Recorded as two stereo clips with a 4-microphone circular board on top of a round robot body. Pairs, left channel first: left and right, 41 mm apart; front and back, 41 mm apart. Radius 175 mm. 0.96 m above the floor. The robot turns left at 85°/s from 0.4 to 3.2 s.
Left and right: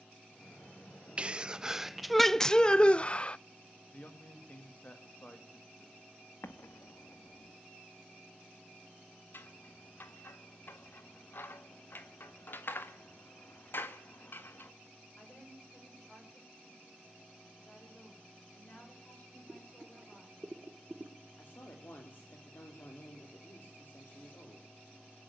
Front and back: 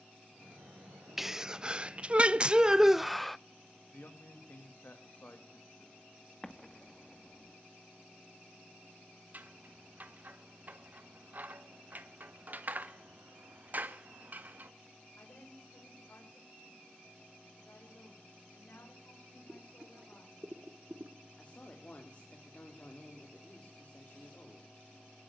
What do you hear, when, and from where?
1.2 s a sneeze: 105° right, 0.5 m; by 3.4 s 85° left, 0.5 m
3.9 s a man speaking: 40° left, 2 m
6.4 s an explosion: 75° left, 1.2 m
9.3 s scissors: 130° left, 0.5 m
15.2 s a woman speaking: 40° left, 6 m
19.5 s boiling: 135° right, 1.4 m
21.4 s a woman speaking: 55° left, 3 m